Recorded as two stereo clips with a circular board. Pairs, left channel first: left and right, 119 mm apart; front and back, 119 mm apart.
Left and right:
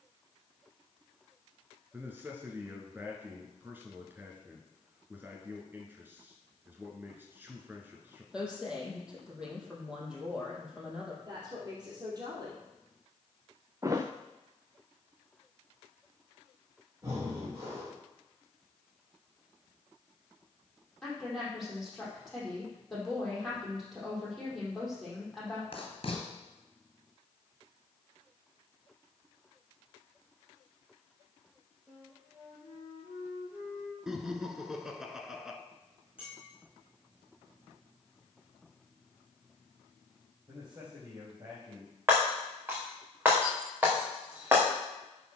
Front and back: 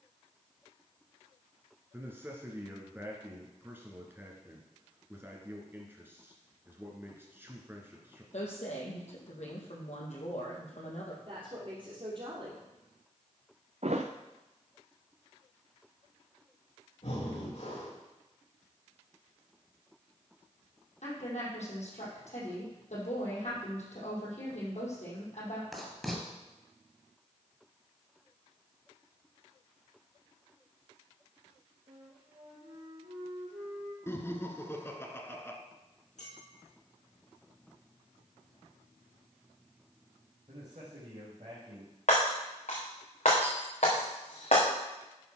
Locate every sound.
1.9 s a man speaking: 135° right, 1.7 m
8.3 s a woman speaking: 10° right, 3.5 m
11.2 s a woman speaking: 140° right, 3 m
13.8 s a thud: 155° right, 1.1 m
17.0 s breathing: 25° right, 4.5 m
21.0 s a woman speaking: straight ahead, 5 m
25.7 s writing: 90° left, 2.5 m
31.9 s a flute: 165° right, 3 m
34.1 s laughter: 15° right, 1.1 m
36.2 s a clink: 10° right, 4 m
40.5 s a man speaking: 145° right, 3 m
42.1 s breaking glass: 15° right, 3 m